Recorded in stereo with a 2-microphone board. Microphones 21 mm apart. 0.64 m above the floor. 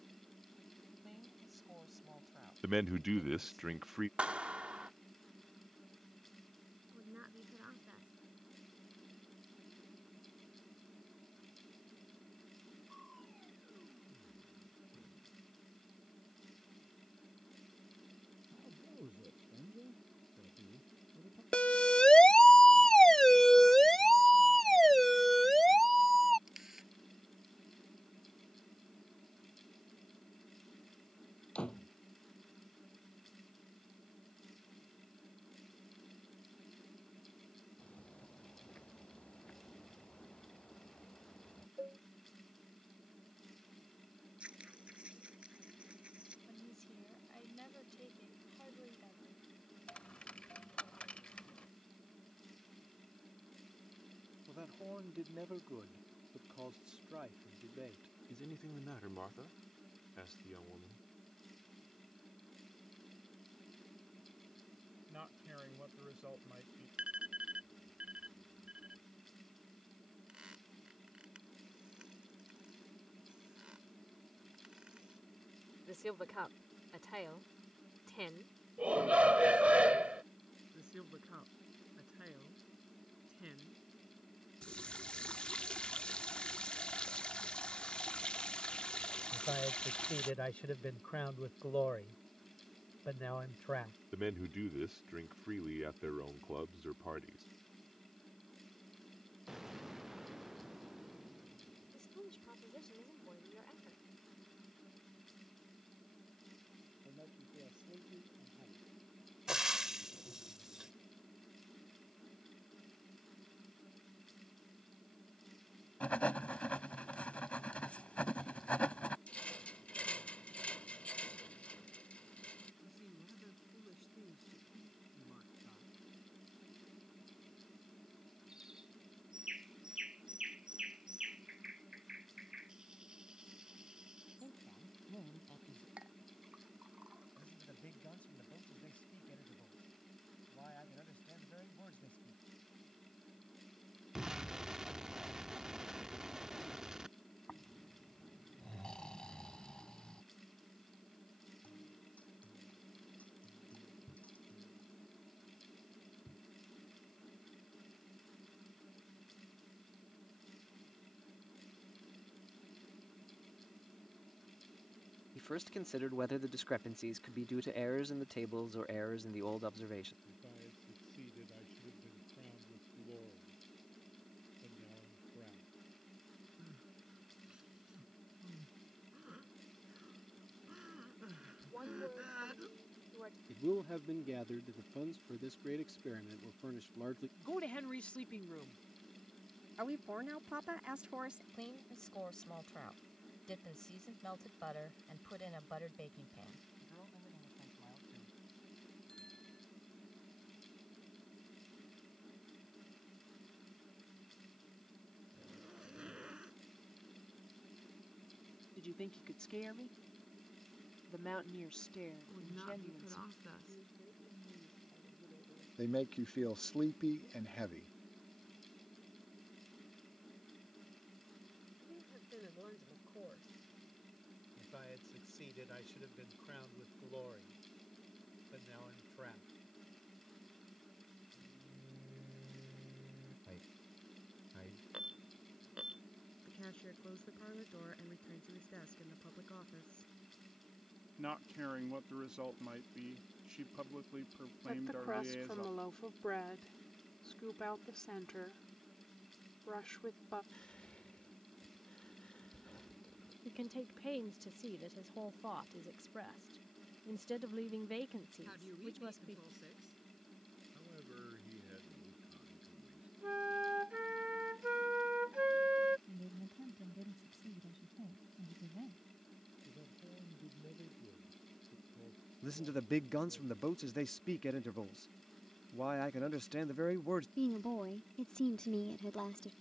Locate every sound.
1.0 s a woman speaking: 5° right (ahead or behind)
2.6 s a man speaking: 15° right (ahead or behind)
4.2 s a clap: 60° right (ahead or behind)
6.9 s a woman speaking: 60° right (ahead or behind)
12.9 s crushing: 10° left (ahead or behind)
18.5 s a man speaking: 65° right (ahead or behind)
21.5 s a siren: 45° left (ahead or behind); by 26.4 s centre (ahead or behind)
26.5 s a camera shutter: 15° right (ahead or behind)
31.6 s a door slam: 50° left (ahead or behind)
37.8 s footsteps: 70° left (ahead or behind); by 41.7 s 85° left
41.8 s a cowbell: 80° right
44.4 s scissors: 55° right (ahead or behind)
46.5 s a woman speaking: 15° left (ahead or behind)
49.9 s a dropped coin: 60° left (ahead or behind)
54.5 s a man speaking: 30° right (ahead or behind)
58.3 s a man speaking: 30° left (ahead or behind)
65.1 s a man speaking: 35° right (ahead or behind)
67.0 s an alarm: 50° right (ahead or behind)
70.3 s a squeak: 45° right (ahead or behind)
75.9 s a woman speaking: 5° left (ahead or behind)
78.8 s a shout: 70° right (ahead or behind)
80.7 s a woman speaking: 45° right (ahead or behind)
84.6 s a running tap: 50° left (ahead or behind)
89.3 s a man speaking: 65° left (ahead or behind)
94.1 s a man speaking: 20° right (ahead or behind)
99.5 s an explosion: 20° right (ahead or behind)
101.9 s a woman speaking: 25° left (ahead or behind)
107.0 s a man speaking: 40° right (ahead or behind)
109.5 s frying: 25° right (ahead or behind)
116.0 s writing: 70° left (ahead or behind)
119.3 s a rattle: 70° left (ahead or behind)
122.8 s a man speaking: centre (ahead or behind)
128.5 s a bird: 30° right (ahead or behind)
134.4 s a woman speaking: 65° left (ahead or behind)
136.0 s a clink: 45° right (ahead or behind)
137.4 s a man speaking: 75° left (ahead or behind)
144.2 s an explosion: 25° right (ahead or behind)
147.5 s snoring: 35° left (ahead or behind)
151.6 s a guitar: 80° left
154.1 s a thud: 50° left (ahead or behind)
165.3 s a man speaking: 15° left (ahead or behind)
170.2 s a man speaking: 20° left (ahead or behind)
176.6 s crying: 40° right (ahead or behind)
181.7 s a woman speaking: 5° right (ahead or behind)
183.5 s a man speaking: centre (ahead or behind)
187.4 s a woman speaking: 55° left (ahead or behind)
189.8 s a woman speaking: 45° right (ahead or behind)
191.5 s a woman speaking: 25° left (ahead or behind)
196.8 s a man speaking: 60° left (ahead or behind)
199.1 s a bicycle bell: 25° left (ahead or behind)
205.3 s a zipper: 40° right (ahead or behind)
208.8 s a woman speaking: 35° left (ahead or behind)
212.3 s a woman speaking: 20° left (ahead or behind)
213.7 s a woman speaking: 30° left (ahead or behind)
215.8 s a man speaking: 20° left (ahead or behind)
221.8 s a woman speaking: 15° left (ahead or behind)
224.6 s a man speaking: 5° left (ahead or behind)
231.3 s a microwave: 25° right (ahead or behind)
233.5 s a man speaking: 15° left (ahead or behind)
234.9 s an alarm: 30° right (ahead or behind)
236.4 s a woman speaking: 45° left (ahead or behind)
241.2 s a man speaking: 25° right (ahead or behind)
244.7 s a woman speaking: 30° left (ahead or behind)
250.5 s whispering: 60° left (ahead or behind)
253.4 s a woman speaking: 10° left (ahead or behind)
258.4 s a woman speaking: 15° right (ahead or behind)
260.7 s a man speaking: 55° right (ahead or behind)
263.2 s a flute: 60° right (ahead or behind)
266.1 s a woman speaking: 10° right (ahead or behind)
269.6 s a man speaking: 80° left
272.4 s a man speaking: 15° left (ahead or behind)
277.4 s a woman speaking: 30° left (ahead or behind)